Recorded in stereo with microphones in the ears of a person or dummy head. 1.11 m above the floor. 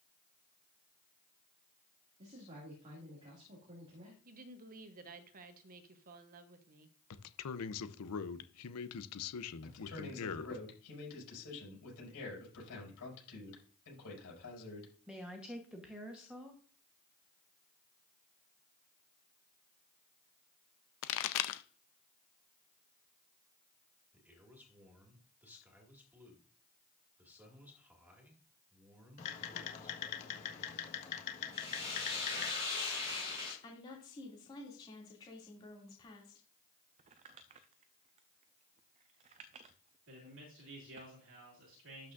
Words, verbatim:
This is why we find in the Gospel according to Matthew. You didn't believe that I tried to make you fall in love with me. At the turnings of the road, he made his decision At the with turnings an air. Of the road, he made his decision with an air of profound promptitude, and quite haphazard. May I take the parasol? The air was warm, the sky was blue. The sun was high, warm. I do not see the slightest chance of tracing Berlin's past. But in the midst of these yells and howls, a strange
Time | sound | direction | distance
2.2 | a man speaking | 40° right (ahead or behind) | 2.5 m
4.2 | a woman speaking | 50° right (ahead or behind) | 1.0 m
7.1 | a man speaking | 70° left (ahead or behind) | 0.7 m
9.6 | a man speaking | 80° left | 6 m
15.1 | a woman speaking | 10° right (ahead or behind) | 1.1 m
21.0 | a pop | 70° left (ahead or behind) | 0.6 m
24.1 | a man speaking | 10° right (ahead or behind) | 2 m
29.2 | typing on a keyboard | 35° left (ahead or behind) | 1.5 m
31.5 | frying | 25° right (ahead or behind) | 4 m
33.6 | a woman speaking | 20° left (ahead or behind) | 2.5 m
37.0 | crumpling | 30° right (ahead or behind) | 0.5 m
40.1 | a man speaking | 85° right | 2.5 m